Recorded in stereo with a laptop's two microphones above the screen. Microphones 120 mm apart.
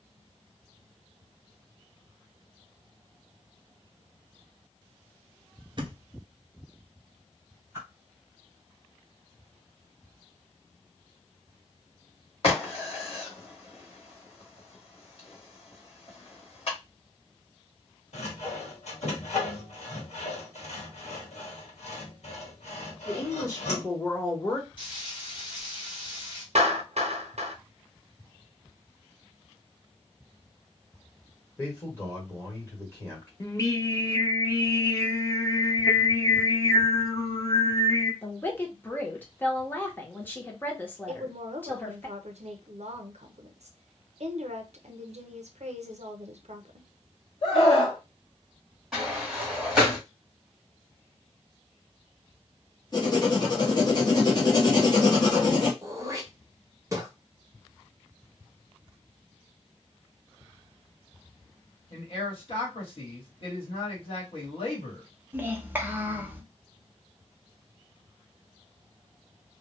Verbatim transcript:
The English people were all work. Faithful dog belonging to the camp. The wicked brute fell a-laughing when she had read this letter, it would moreover till her fa- proper to make long compliments. Indirect and ingenious praise is all that is proper. In aristocracies, it is not exactly labor.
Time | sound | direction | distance
5.8 | a thud | 40° right (ahead or behind) | 0.5 m
7.7 | a whoosh | 25° right (ahead or behind) | 0.9 m
12.4 | a crack | 55° left (ahead or behind) | 1.3 m
18.1 | sawing | 75° left (ahead or behind) | 1.3 m
23.1 | a woman speaking | 25° left (ahead or behind) | 0.8 m
24.8 | frying | 40° left (ahead or behind) | 1.0 m
26.6 | a clap | 65° right (ahead or behind) | 0.6 m
31.6 | a man speaking | 25° left (ahead or behind) | 1.2 m
33.4 | singing | 30° left (ahead or behind) | 0.6 m
38.2 | a woman speaking | 15° left (ahead or behind) | 0.7 m
41.1 | a woman speaking | 75° right (ahead or behind) | 0.5 m
47.4 | a scream | 55° left (ahead or behind) | 0.7 m
48.9 | a sliding door | centre (ahead or behind) | 1.0 m
52.9 | writing | 35° left (ahead or behind) | 0.9 m
55.8 | throat clearing | 25° right (ahead or behind) | 0.5 m
61.9 | a man speaking | 50° left (ahead or behind) | 1.3 m
65.3 | a child speaking | 15° right (ahead or behind) | 0.5 m